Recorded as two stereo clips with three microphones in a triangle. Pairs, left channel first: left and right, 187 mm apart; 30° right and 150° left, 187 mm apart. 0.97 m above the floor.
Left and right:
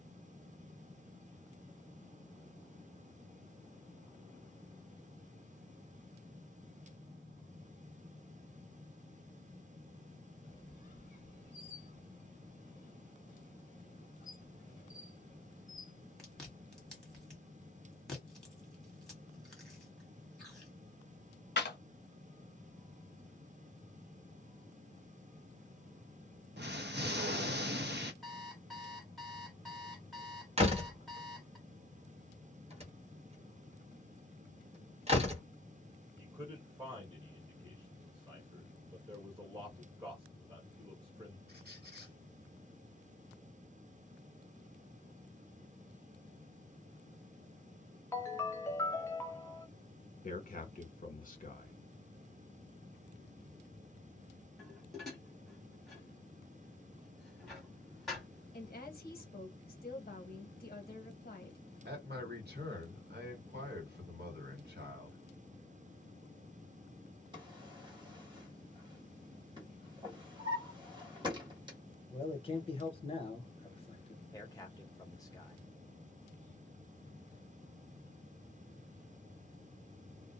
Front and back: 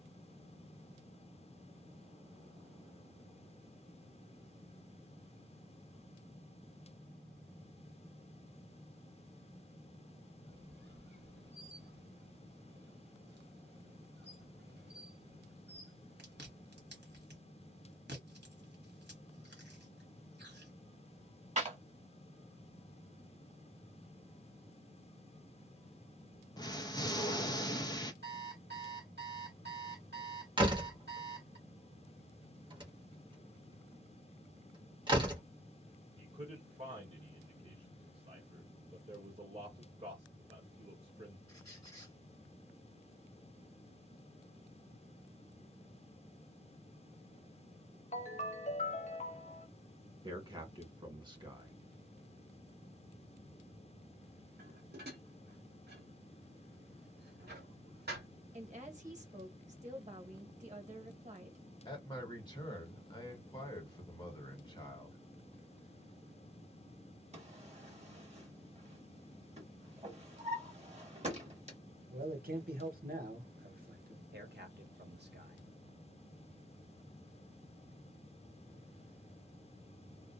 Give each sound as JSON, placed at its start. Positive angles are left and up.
{"t": 10.4, "sound": "a squeak", "azimuth_deg": 130, "distance_m": 0.9}
{"t": 16.2, "sound": "chewing", "azimuth_deg": 175, "distance_m": 1.2}
{"t": 21.6, "sound": "a clap", "azimuth_deg": 105, "distance_m": 1.1}
{"t": 26.6, "sound": "an explosion", "azimuth_deg": -100, "distance_m": 0.6}
{"t": 28.2, "sound": "an alarm clock", "azimuth_deg": 180, "distance_m": 1.1}
{"t": 30.6, "sound": "a door slam", "azimuth_deg": -145, "distance_m": 1.0}
{"t": 36.2, "sound": "a man speaking", "azimuth_deg": -160, "distance_m": 1.2}
{"t": 41.5, "sound": "a squeak", "azimuth_deg": -100, "distance_m": 1.4}
{"t": 48.1, "sound": "a ringtone", "azimuth_deg": 15, "distance_m": 0.6}
{"t": 50.2, "sound": "a man speaking", "azimuth_deg": 95, "distance_m": 1.1}
{"t": 54.6, "sound": "dishes clattering", "azimuth_deg": 180, "distance_m": 1.2}
{"t": 58.5, "sound": "a woman speaking", "azimuth_deg": 110, "distance_m": 1.0}
{"t": 61.9, "sound": "a man speaking", "azimuth_deg": -95, "distance_m": 1.3}
{"t": 67.3, "sound": "a drawer", "azimuth_deg": -155, "distance_m": 1.2}
{"t": 72.1, "sound": "a man speaking", "azimuth_deg": 140, "distance_m": 1.0}
{"t": 74.3, "sound": "a man speaking", "azimuth_deg": 160, "distance_m": 0.9}